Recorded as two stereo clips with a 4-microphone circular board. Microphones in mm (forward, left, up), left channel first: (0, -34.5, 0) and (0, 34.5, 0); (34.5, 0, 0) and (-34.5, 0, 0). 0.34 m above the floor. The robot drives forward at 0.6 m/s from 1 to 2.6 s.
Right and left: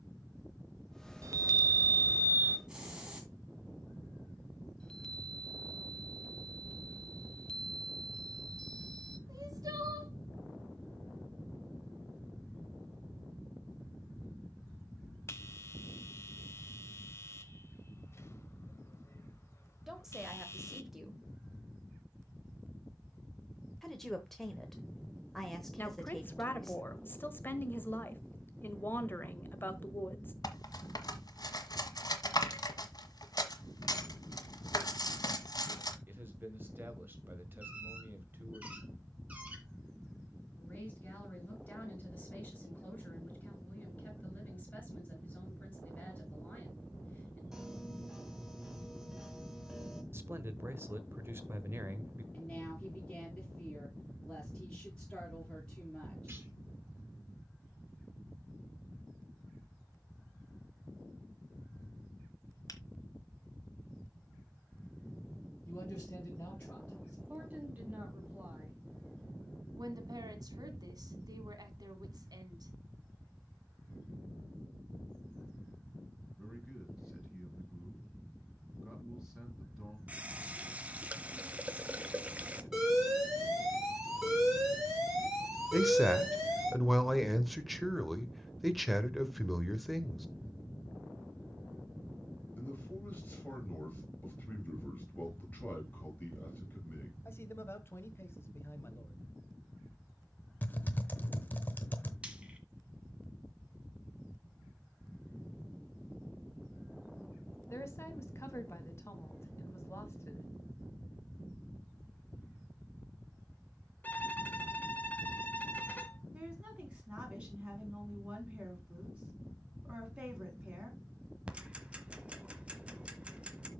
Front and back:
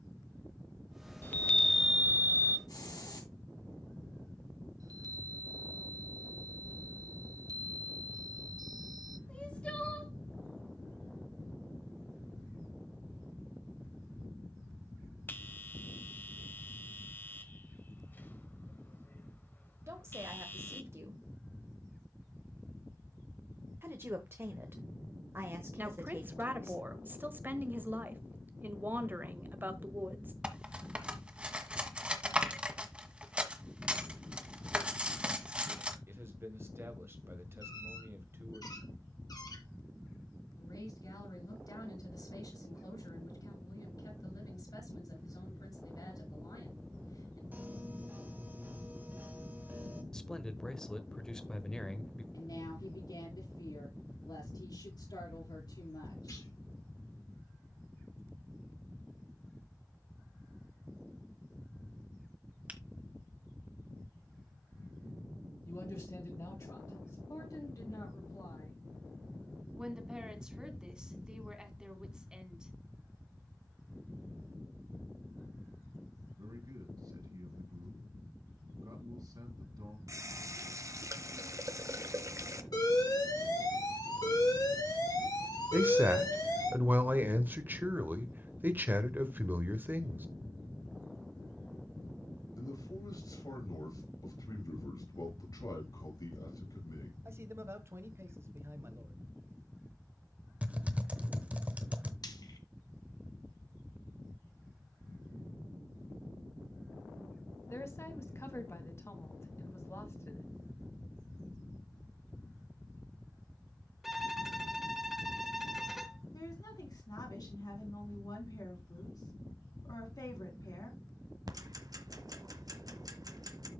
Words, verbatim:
Don't say I have deceived you. How did you obtain it? I asked, now Prince Ratibor was still spending his life in wandering about the woods. It has been established by the testimony of two or The raised gallery looked down into the spacious enclosure in which Count William kept the living specimens of his own princely badge of the lion. Splendid bracelet produced by Veneering. And now he began to fear lest he should startle her too much. You understand it now, Trot? Spartan did not reply. When the parents heard this, they were at their wits' end. Very good, said he of the Grove. God will send the dawn. They sat, and while I answered cheerily, they chatted of familiar things. In the forests far north of Three Rivers dwelt the tribe called the Atacamig. I see them about twenty paces behind, my lord. Their side was covered by the tumult and was lost to them. There is nothing snobbish in having only one pair of boots, or a favorite pair.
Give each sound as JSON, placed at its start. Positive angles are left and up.
{"t": 1.2, "sound": "a chime", "azimuth_deg": 55, "distance_m": 0.6}
{"t": 2.7, "sound": "a hiss", "azimuth_deg": 15, "distance_m": 3.0}
{"t": 4.8, "sound": "a chime", "azimuth_deg": -170, "distance_m": 0.9}
{"t": 9.3, "sound": "crying", "azimuth_deg": 70, "distance_m": 2.0}
{"t": 15.3, "sound": "a bell", "azimuth_deg": -55, "distance_m": 0.9}
{"t": 19.8, "sound": "a woman speaking", "azimuth_deg": 170, "distance_m": 1.3}
{"t": 23.8, "sound": "a woman speaking", "azimuth_deg": -170, "distance_m": 1.0}
{"t": 25.8, "sound": "a woman speaking", "azimuth_deg": -135, "distance_m": 1.2}
{"t": 30.4, "sound": "cutlery clinking", "azimuth_deg": -105, "distance_m": 1.5}
{"t": 36.1, "sound": "a man speaking", "azimuth_deg": 140, "distance_m": 1.9}
{"t": 37.6, "sound": "a squeak", "azimuth_deg": 20, "distance_m": 2.0}
{"t": 40.6, "sound": "a woman speaking", "azimuth_deg": -20, "distance_m": 6.0}
{"t": 47.5, "sound": "a piano", "azimuth_deg": 165, "distance_m": 1.4}
{"t": 50.1, "sound": "a man speaking", "azimuth_deg": 75, "distance_m": 1.1}
{"t": 52.3, "sound": "a woman speaking", "azimuth_deg": -10, "distance_m": 6.5}
{"t": 56.3, "sound": "a clunk", "azimuth_deg": 30, "distance_m": 3.0}
{"t": 62.7, "sound": "a finger snap", "azimuth_deg": -115, "distance_m": 1.3}
{"t": 65.7, "sound": "a man speaking", "azimuth_deg": -25, "distance_m": 3.5}
{"t": 67.3, "sound": "a woman speaking", "azimuth_deg": 25, "distance_m": 3.0}
{"t": 69.8, "sound": "a woman speaking", "azimuth_deg": 100, "distance_m": 2.0}
{"t": 76.4, "sound": "a man speaking", "azimuth_deg": 170, "distance_m": 5.0}
{"t": 80.1, "sound": "a running tap", "azimuth_deg": 155, "distance_m": 0.9}
{"t": 82.7, "sound": "an alarm", "azimuth_deg": 5, "distance_m": 4.0}
{"t": 85.7, "sound": "a man speaking", "azimuth_deg": 180, "distance_m": 1.1}
{"t": 92.6, "sound": "a man speaking", "azimuth_deg": -25, "distance_m": 5.5}
{"t": 97.2, "sound": "a man speaking", "azimuth_deg": -135, "distance_m": 1.5}
{"t": 100.6, "sound": "typing on a keyboard", "azimuth_deg": -125, "distance_m": 1.0}
{"t": 102.2, "sound": "frying", "azimuth_deg": 15, "distance_m": 1.6}
{"t": 107.7, "sound": "a woman speaking", "azimuth_deg": -45, "distance_m": 2.5}
{"t": 114.0, "sound": "a violin", "azimuth_deg": -95, "distance_m": 1.0}
{"t": 116.3, "sound": "a woman speaking", "azimuth_deg": 15, "distance_m": 4.0}
{"t": 121.5, "sound": "ticking", "azimuth_deg": 160, "distance_m": 1.1}